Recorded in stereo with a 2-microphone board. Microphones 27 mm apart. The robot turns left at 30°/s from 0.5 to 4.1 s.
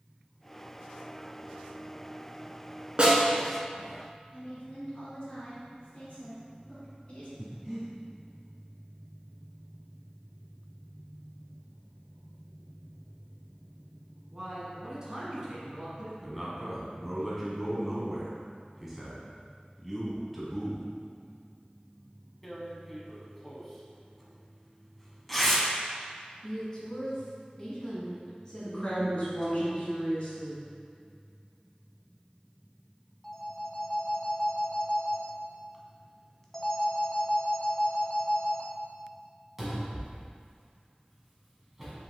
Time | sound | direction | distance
3.0 | a snare drum | 40° right (ahead or behind) | 1.1 m
4.3 | a woman speaking | 45° left (ahead or behind) | 1.8 m
7.4 | breathing | 5° right (ahead or behind) | 1.2 m
14.3 | a man speaking | 30° right (ahead or behind) | 1.3 m
16.2 | a man speaking | 5° right (ahead or behind) | 1.0 m
22.4 | tearing paper | 5° left (ahead or behind) | 0.9 m
26.4 | a woman speaking | 25° left (ahead or behind) | 1.6 m
28.6 | a woman speaking | 45° left (ahead or behind) | 1.6 m
33.2 | a phone ringing | 10° left (ahead or behind) | 0.7 m
39.6 | a cupboard door | 15° right (ahead or behind) | 1.2 m